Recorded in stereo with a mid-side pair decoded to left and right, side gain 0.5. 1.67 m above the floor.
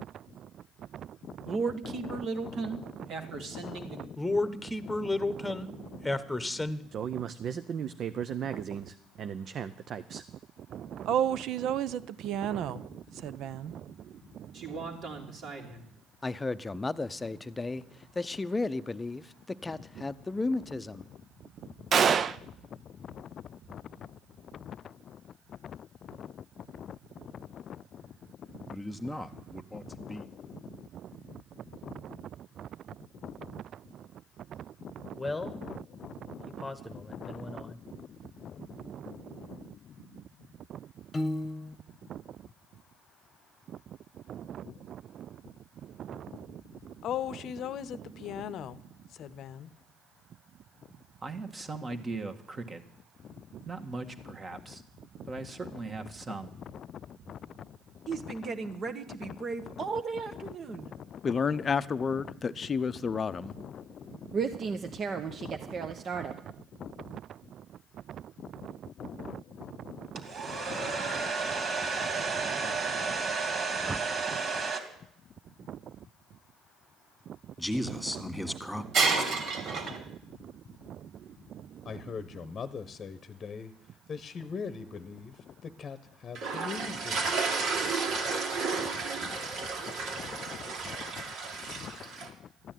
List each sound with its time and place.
1.5 s a man speaking: 35° right, 1.1 m; by 4.1 s 65° right, 3 m
4.2 s a man speaking: 15° left, 1.2 m
6.9 s a man speaking: 50° right, 0.6 m
11.1 s a woman speaking: 65° right, 0.6 m
14.5 s a man speaking: 65° right, 2.5 m
16.2 s a man speaking: 20° left, 0.7 m
21.9 s a gunshot: 45° right, 0.6 m
28.7 s a man speaking: 5° left, 0.7 m
35.2 s a man speaking: 15° left, 1.1 m
41.1 s a piano: 25° left, 1.1 m
47.0 s a woman speaking: 65° left, 0.7 m
51.2 s a man speaking: 30° right, 1.6 m
58.1 s a woman speaking: 45° right, 1.5 m
61.2 s a man speaking: 40° left, 0.6 m
64.3 s a woman speaking: 45° right, 1.0 m
70.2 s a hair dryer: 50° right, 2.5 m
73.8 s a whoosh: 15° right, 0.6 m
77.6 s a man speaking: 5° left, 2 m
78.9 s breaking glass: 65° right, 3 m
81.8 s a man speaking: 40° left, 0.9 m
86.3 s a toilet flushing: 70° right, 3 m